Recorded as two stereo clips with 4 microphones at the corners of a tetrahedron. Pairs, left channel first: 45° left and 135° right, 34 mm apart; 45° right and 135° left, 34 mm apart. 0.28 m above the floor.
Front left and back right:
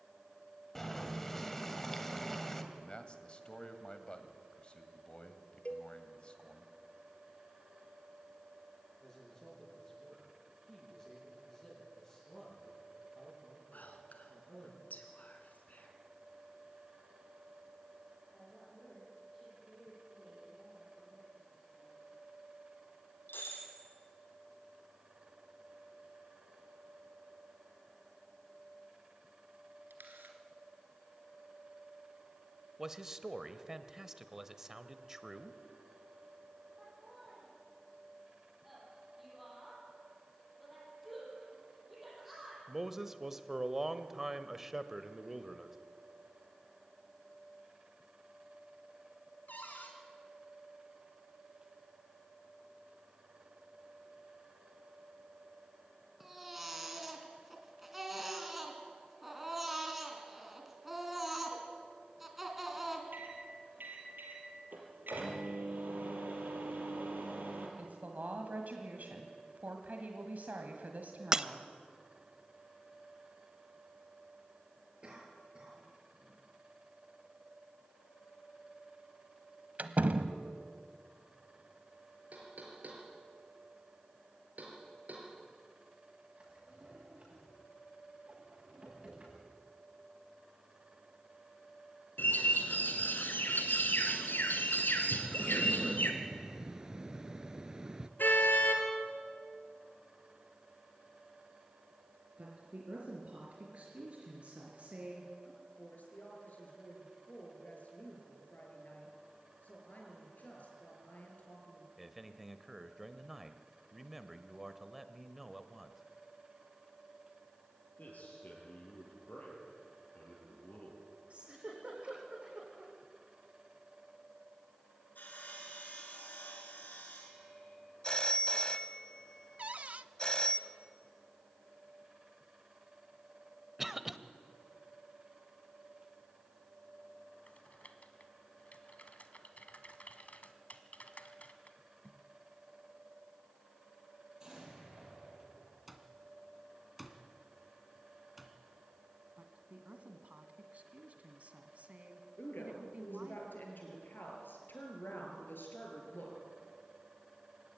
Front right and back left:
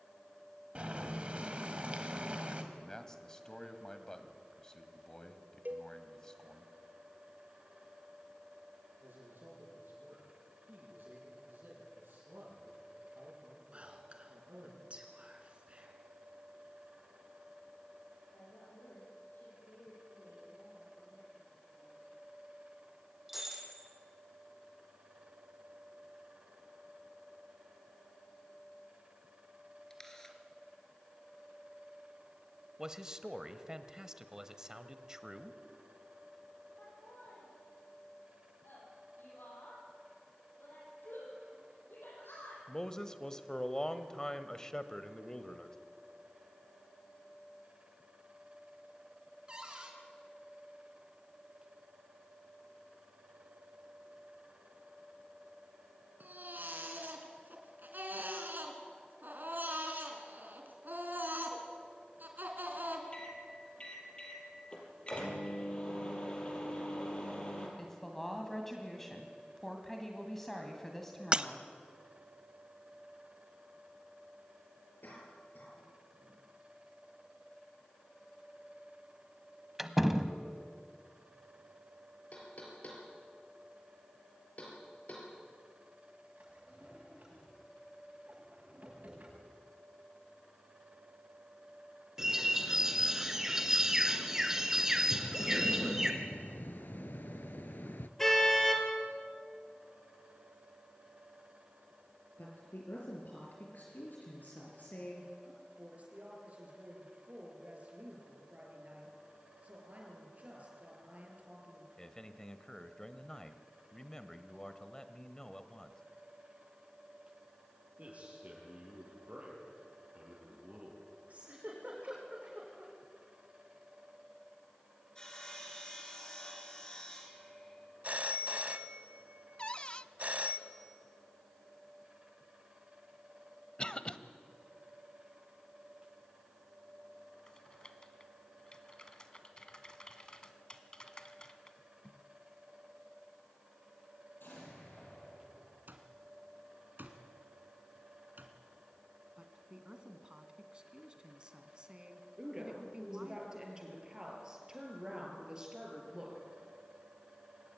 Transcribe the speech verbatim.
And that's the story of my button, pursued the boy, ignoring me with scorn. As a result of his work, he was able to exhibit the slum Welcome to our fair. Was his story, fantastical as it sounded, true? Moses was for a long time a shepherd in the wilderness. It's the law of retribution. Poor Peggy will be sorry for this tomorrow. The earthen pot excused himself, saying, "Of course, the officers wore the full dress uniform Friday night, so I only just thought I am talking." If anything occurs during the night, remember you are to let me know at once. This schedule looks great, but it is little. The earthen pot excused himself, saying, Udo, who was about to enter the palace, turned round with a startled look.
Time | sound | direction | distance
0.8 | boiling | 120° left | 1.9 m
2.7 | a man speaking | 10° left | 1.8 m
5.7 | a cowbell | 100° left | 2 m
9.0 | a man speaking | 125° left | 7 m
13.7 | whispering | 80° left | 3 m
18.3 | a woman speaking | 50° right | 9 m
23.3 | breaking glass | 50° left | 3.5 m
29.9 | a camera shutter | 125° right | 2.5 m
32.8 | a man speaking | 170° left | 1.1 m
36.8 | laughter | 45° right | 9.5 m
42.7 | a man speaking | 70° right | 1.0 m
49.5 | a cupboard door | 70° left | 3.5 m
56.2 | a baby crying | 145° left | 3 m
63.1 | a microwave | 105° right | 5 m
67.8 | a woman speaking | 125° right | 1.9 m
71.3 | breaking glass | 170° left | 0.6 m
75.0 | a cough | 70° right | 7 m
79.8 | a door slam | 150° right | 1.1 m
82.3 | knocking | 90° right | 5.5 m
86.4 | a drawer | 175° left | 10 m
92.2 | a bird | 60° left | 2 m
95.1 | breathing | 65° right | 0.8 m
98.2 | a car horn | 35° left | 3 m
102.4 | a woman speaking | 80° right | 4 m
105.5 | a woman speaking | 90° left | 6 m
112.0 | a man speaking | 55° right | 0.9 m
118.0 | a man speaking | 85° left | 7.5 m
121.3 | a giggle | 175° left | 9 m
125.2 | sawing | 20° left | 4.5 m
128.0 | a phone ringing | 105° left | 0.9 m
129.6 | a cupboard door | 95° right | 0.5 m
133.8 | a cough | 55° right | 1.0 m
137.5 | typing on a keyboard | 10° left | 1.3 m
144.4 | an explosion | 65° right | 6.5 m
145.9 | an alarm clock | 145° left | 1.9 m
149.4 | a woman speaking | 170° right | 2.0 m
152.4 | a woman speaking | 65° left | 5 m